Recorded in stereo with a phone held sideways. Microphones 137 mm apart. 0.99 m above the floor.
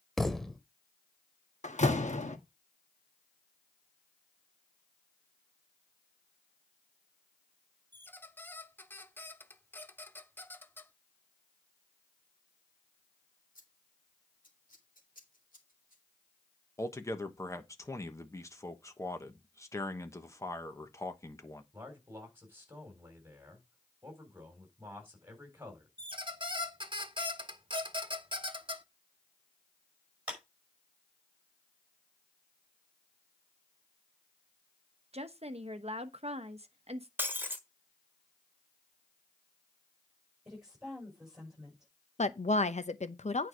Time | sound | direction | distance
0.2 | a thud | 5° left (ahead or behind) | 0.7 m
1.6 | a door slam | 60° left (ahead or behind) | 1.1 m
7.9 | a squeak | 15° left (ahead or behind) | 0.6 m
13.6 | scissors | 80° left | 2.5 m
16.8 | a man speaking | 20° left (ahead or behind) | 1.1 m
21.7 | a man speaking | 15° right (ahead or behind) | 3.5 m
26.0 | a squeak | 40° right (ahead or behind) | 1.0 m
30.3 | a clap | 10° right (ahead or behind) | 5 m
35.1 | a woman speaking | 50° right (ahead or behind) | 1.0 m
37.2 | breaking glass | 15° right (ahead or behind) | 1.1 m
40.5 | a woman speaking | 5° right (ahead or behind) | 6 m
42.2 | a woman speaking | 55° left (ahead or behind) | 0.7 m